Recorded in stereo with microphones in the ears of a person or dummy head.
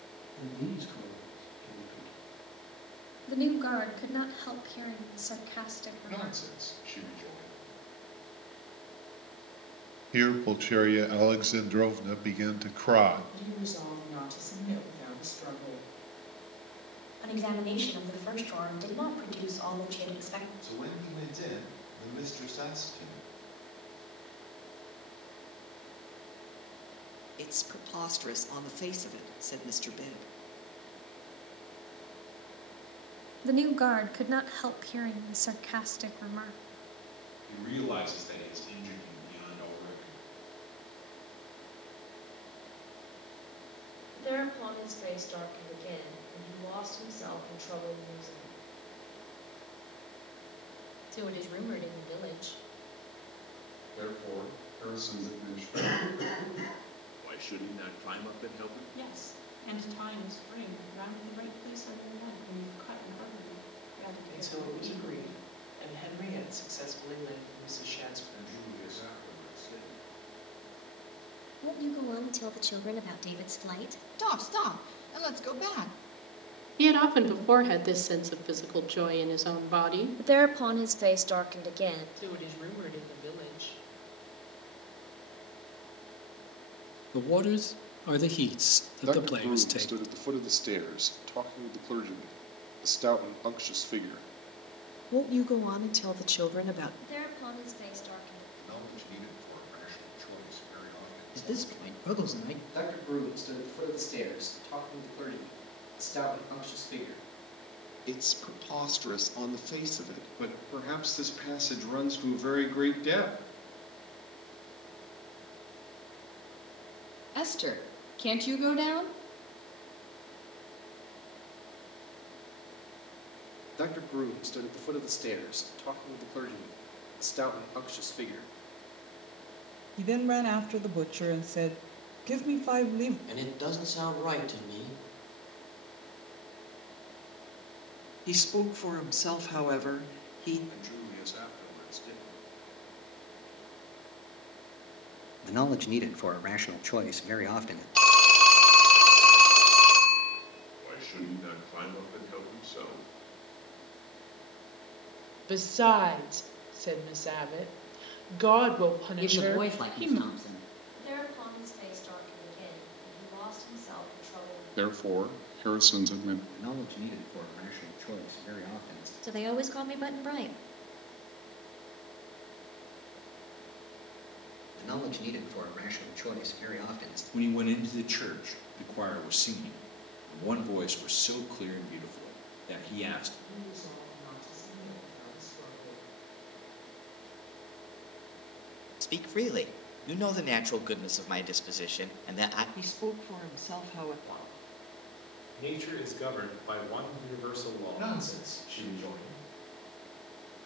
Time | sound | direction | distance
0.4 | a man speaking | 20° left (ahead or behind) | 6.5 m
3.3 | a woman speaking | 15° left (ahead or behind) | 2.5 m
6.1 | a man speaking | 5° left (ahead or behind) | 4 m
10.1 | a man speaking | 40° right (ahead or behind) | 0.7 m
13.3 | a woman speaking | 40° left (ahead or behind) | 6.5 m
17.2 | a woman speaking | 75° left (ahead or behind) | 6.5 m
20.6 | a man speaking | 75° left (ahead or behind) | 3.5 m
27.4 | a woman speaking | 35° left (ahead or behind) | 1.4 m
33.4 | a woman speaking | 70° right (ahead or behind) | 0.8 m
37.5 | a man speaking | 70° left (ahead or behind) | 4 m
44.1 | a woman speaking | 15° left (ahead or behind) | 4.5 m
51.1 | a woman speaking | 70° left (ahead or behind) | 2 m
54.0 | a man speaking | 25° left (ahead or behind) | 6 m
55.7 | a cough | 75° left (ahead or behind) | 4 m
57.2 | a man speaking | 60° left (ahead or behind) | 2 m
59.0 | a woman speaking | 70° left (ahead or behind) | 3 m
64.3 | a woman speaking | 55° left (ahead or behind) | 8 m
68.3 | a man speaking | 50° left (ahead or behind) | 4 m
71.6 | a woman speaking | 50° left (ahead or behind) | 1.4 m
74.2 | a woman speaking | 30° left (ahead or behind) | 1.1 m
76.8 | a woman speaking | 70° right (ahead or behind) | 0.9 m
80.2 | a woman speaking | 20° right (ahead or behind) | 0.6 m
82.2 | a woman speaking | 10° left (ahead or behind) | 2.5 m
87.1 | a man speaking | 80° left | 0.7 m
89.1 | a man speaking | 30° right (ahead or behind) | 1.0 m
95.1 | a woman speaking | 75° left (ahead or behind) | 0.8 m
97.0 | a woman speaking | 40° left (ahead or behind) | 1.8 m
98.5 | a man speaking | 70° left (ahead or behind) | 3.5 m
101.3 | a man speaking | 50° left (ahead or behind) | 1.0 m
102.7 | a man speaking | 55° left (ahead or behind) | 8 m
108.1 | a woman speaking | 20° left (ahead or behind) | 1.4 m
110.4 | a man speaking | 65° left (ahead or behind) | 1.8 m
117.3 | a woman speaking | 30° left (ahead or behind) | 2.5 m
123.8 | a man speaking | 70° left (ahead or behind) | 2.5 m
130.0 | a woman speaking | 40° right (ahead or behind) | 0.6 m
133.3 | a man speaking | 30° left (ahead or behind) | 3.5 m
138.3 | a woman speaking | 75° left (ahead or behind) | 1.2 m
140.7 | a man speaking | 55° left (ahead or behind) | 2.5 m
145.4 | a man speaking | 60° left (ahead or behind) | 0.6 m
147.9 | a phone ringing | centre (ahead or behind) | 1.8 m
150.8 | a man speaking | 20° left (ahead or behind) | 5 m
155.5 | a woman speaking | 35° right (ahead or behind) | 1.2 m
159.2 | a woman speaking | 35° left (ahead or behind) | 1.3 m
160.9 | a woman speaking | 30° left (ahead or behind) | 7.5 m
164.8 | a man speaking | 30° right (ahead or behind) | 0.8 m
166.5 | a man speaking | 10° left (ahead or behind) | 1.4 m
169.2 | a woman speaking | 10° right (ahead or behind) | 1.5 m
174.8 | a man speaking | 45° left (ahead or behind) | 3.5 m
177.3 | a man speaking | 70° left (ahead or behind) | 2 m
183.4 | a woman speaking | 85° left | 5 m
189.0 | a man speaking | 40° left (ahead or behind) | 0.9 m
192.8 | a woman speaking | 5° left (ahead or behind) | 1.1 m
194.2 | a man speaking | 80° left | 4 m
198.0 | a man speaking | 60° left (ahead or behind) | 3.5 m